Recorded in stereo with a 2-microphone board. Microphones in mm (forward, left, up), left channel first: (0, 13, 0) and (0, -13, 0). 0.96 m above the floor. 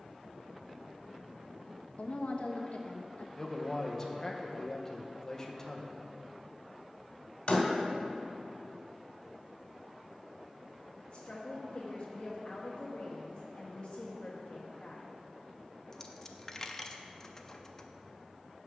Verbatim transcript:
The open water is practically up to Glacier Tunnel. Struggling figures reel out of the railings, and Lucy and Bert begin crying.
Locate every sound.
2.0 s a woman speaking: 55° left (ahead or behind), 0.6 m
3.4 s a man speaking: 15° left (ahead or behind), 0.7 m
7.5 s a door slam: 55° left (ahead or behind), 1.9 m
11.1 s a woman speaking: 55° left (ahead or behind), 1.0 m
15.9 s a dropped coin: 25° left (ahead or behind), 0.5 m